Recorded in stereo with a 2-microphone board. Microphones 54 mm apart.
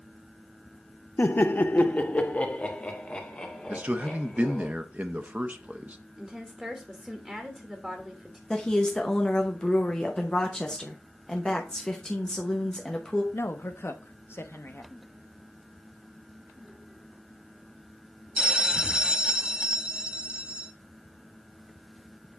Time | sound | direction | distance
1.2 | laughter | 40° left (ahead or behind) | 0.5 m
3.7 | a man speaking | 35° right (ahead or behind) | 0.7 m
6.2 | a woman speaking | 15° right (ahead or behind) | 1.1 m
8.5 | a woman speaking | 15° left (ahead or behind) | 0.9 m
13.3 | a woman speaking | 50° left (ahead or behind) | 0.8 m
18.4 | a bell | 20° right (ahead or behind) | 0.8 m